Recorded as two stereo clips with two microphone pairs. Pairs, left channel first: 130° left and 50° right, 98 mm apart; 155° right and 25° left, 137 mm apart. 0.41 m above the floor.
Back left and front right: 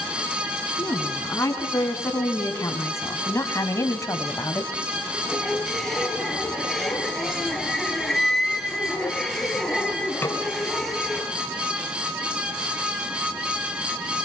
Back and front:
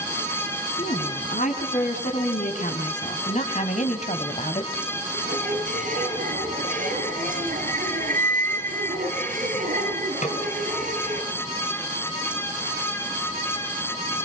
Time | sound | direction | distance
0.8 | a woman speaking | 170° right | 5 m
5.1 | a squeak | 40° left | 4 m
10.2 | a snare drum | 165° right | 3 m